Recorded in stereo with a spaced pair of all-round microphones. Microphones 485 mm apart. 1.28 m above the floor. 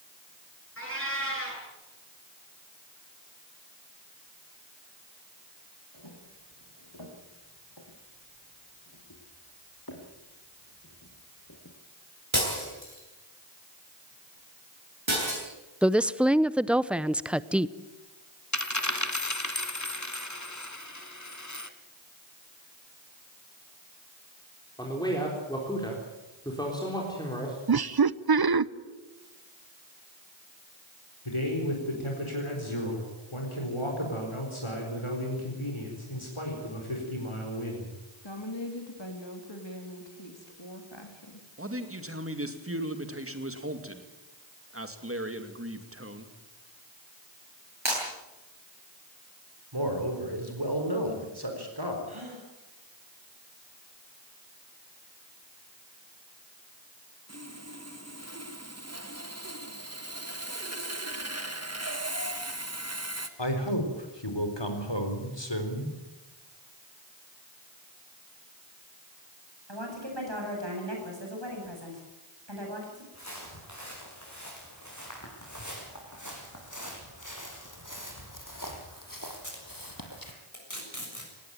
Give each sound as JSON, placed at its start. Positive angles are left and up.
{"t": 0.8, "sound": "a cat meowing", "side_deg": 25, "distance_m": 8.5}
{"t": 5.9, "sound": "footsteps", "side_deg": 60, "distance_m": 6.0}
{"t": 12.3, "sound": "breaking glass", "side_deg": -70, "distance_m": 9.0}
{"t": 15.8, "sound": "a woman speaking", "side_deg": 0, "distance_m": 0.6}
{"t": 18.5, "sound": "a dropped coin", "side_deg": 35, "distance_m": 1.4}
{"t": 24.8, "sound": "a man speaking", "side_deg": 10, "distance_m": 4.0}
{"t": 27.7, "sound": "laughter", "side_deg": -50, "distance_m": 0.6}
{"t": 31.2, "sound": "a man speaking", "side_deg": 75, "distance_m": 4.5}
{"t": 38.2, "sound": "a woman speaking", "side_deg": 60, "distance_m": 3.0}
{"t": 41.6, "sound": "a man speaking", "side_deg": -25, "distance_m": 2.5}
{"t": 47.9, "sound": "breaking glass", "side_deg": -60, "distance_m": 9.5}
{"t": 49.7, "sound": "a man speaking", "side_deg": -55, "distance_m": 4.5}
{"t": 52.1, "sound": "a gasp", "side_deg": -80, "distance_m": 8.0}
{"t": 57.3, "sound": "sawing", "side_deg": -30, "distance_m": 1.6}
{"t": 63.4, "sound": "a man speaking", "side_deg": 60, "distance_m": 3.5}
{"t": 69.7, "sound": "a woman speaking", "side_deg": -60, "distance_m": 8.5}
{"t": 73.1, "sound": "footsteps", "side_deg": 35, "distance_m": 7.5}
{"t": 79.3, "sound": "tape being pulled", "side_deg": 35, "distance_m": 7.0}